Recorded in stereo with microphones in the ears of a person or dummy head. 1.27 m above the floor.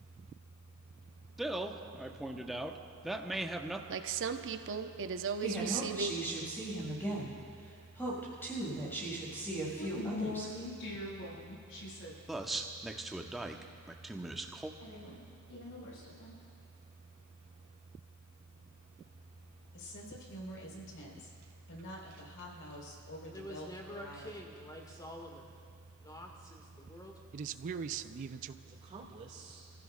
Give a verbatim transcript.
Still, I pointed out, that may have nothing. Like some people, it is always he receiving. Hoped she should see him again. Hoped, too, that she should see a few Good others. Morning, dear woman, she said. Thus, next to a dike, Bituminous coal. Even the worst of them. The sense of humor is intense, but not at the hothouse over the There was never a king like Solomon, not since the world. It is wearisome even to accomplice.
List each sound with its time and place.
1.4 s a man speaking: centre (ahead or behind), 1.0 m
3.9 s a woman speaking: 60° right (ahead or behind), 1.0 m
5.4 s a woman speaking: 10° left (ahead or behind), 6 m
9.8 s a woman speaking: 65° left (ahead or behind), 7 m
12.3 s a man speaking: 5° right (ahead or behind), 1.0 m
14.8 s a woman speaking: 75° left (ahead or behind), 5.5 m
19.7 s a woman speaking: 70° left (ahead or behind), 4.5 m
23.3 s a woman speaking: 20° left (ahead or behind), 1.9 m
27.3 s a man speaking: 45° right (ahead or behind), 0.7 m
28.6 s a woman speaking: 35° right (ahead or behind), 2.5 m